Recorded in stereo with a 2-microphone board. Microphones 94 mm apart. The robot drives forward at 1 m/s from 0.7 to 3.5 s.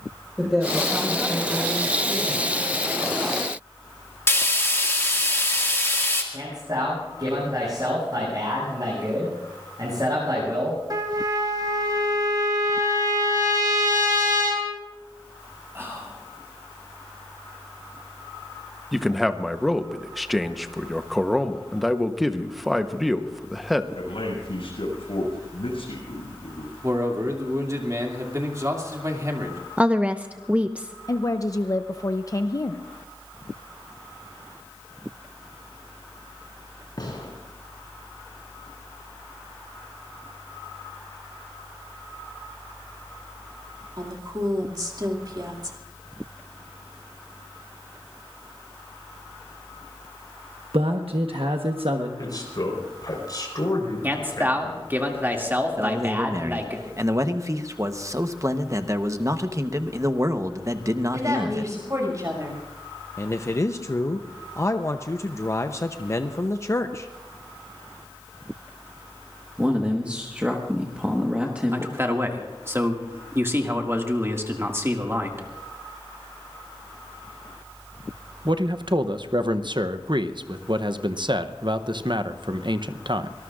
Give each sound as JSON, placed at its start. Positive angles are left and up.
{"t": 0.4, "sound": "a woman speaking", "side_deg": -5, "distance_m": 4.5}
{"t": 4.3, "sound": "frying", "side_deg": 25, "distance_m": 2.0}
{"t": 6.3, "sound": "a man speaking", "side_deg": -45, "distance_m": 8.5}
{"t": 10.9, "sound": "a trumpet", "side_deg": -45, "distance_m": 3.0}
{"t": 15.8, "sound": "whispering", "side_deg": -25, "distance_m": 7.0}
{"t": 18.9, "sound": "a man speaking", "side_deg": 0, "distance_m": 0.9}
{"t": 23.9, "sound": "a man speaking", "side_deg": 75, "distance_m": 7.0}
{"t": 26.8, "sound": "a man speaking", "side_deg": -35, "distance_m": 2.5}
{"t": 29.8, "sound": "a woman speaking", "side_deg": -15, "distance_m": 0.5}
{"t": 31.1, "sound": "a woman speaking", "side_deg": 40, "distance_m": 0.7}
{"t": 37.0, "sound": "a gunshot", "side_deg": 45, "distance_m": 4.5}
{"t": 44.0, "sound": "a woman speaking", "side_deg": -45, "distance_m": 2.5}
{"t": 50.7, "sound": "a man speaking", "side_deg": -75, "distance_m": 1.1}
{"t": 52.2, "sound": "a man speaking", "side_deg": 45, "distance_m": 4.0}
{"t": 54.0, "sound": "a man speaking", "side_deg": -20, "distance_m": 2.5}
{"t": 55.8, "sound": "a man speaking", "side_deg": -35, "distance_m": 1.0}
{"t": 61.1, "sound": "a woman speaking", "side_deg": -35, "distance_m": 5.5}
{"t": 63.2, "sound": "a man speaking", "side_deg": 30, "distance_m": 0.7}
{"t": 69.6, "sound": "a man speaking", "side_deg": -15, "distance_m": 1.4}
{"t": 71.7, "sound": "a man speaking", "side_deg": -25, "distance_m": 1.9}
{"t": 78.5, "sound": "a man speaking", "side_deg": -55, "distance_m": 0.7}